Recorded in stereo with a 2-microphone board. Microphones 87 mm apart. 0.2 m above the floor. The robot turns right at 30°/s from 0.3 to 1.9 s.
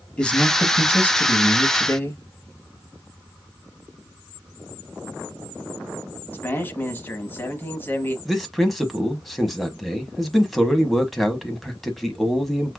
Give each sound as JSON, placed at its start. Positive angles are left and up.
{"t": 0.2, "sound": "a man speaking", "side_deg": 10, "distance_m": 1.3}
{"t": 6.3, "sound": "a man speaking", "side_deg": 25, "distance_m": 1.1}
{"t": 8.2, "sound": "a man speaking", "side_deg": 0, "distance_m": 1.1}